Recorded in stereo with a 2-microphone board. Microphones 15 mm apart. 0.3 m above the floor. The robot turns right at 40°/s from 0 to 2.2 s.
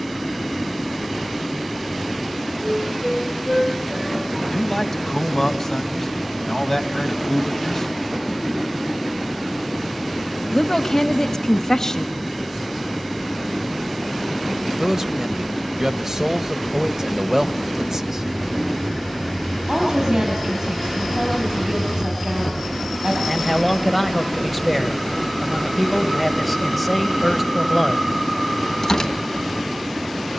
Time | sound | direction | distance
2.6 | a flute | 50° right (ahead or behind) | 5.5 m
4.5 | a man speaking | 20° left (ahead or behind) | 2 m
10.5 | a woman speaking | 35° left (ahead or behind) | 1.2 m
14.7 | a man speaking | 30° right (ahead or behind) | 1.0 m
19.7 | a woman speaking | 55° right (ahead or behind) | 8 m
23.3 | a man speaking | 5° right (ahead or behind) | 1.8 m
28.8 | tearing paper | 25° left (ahead or behind) | 2.5 m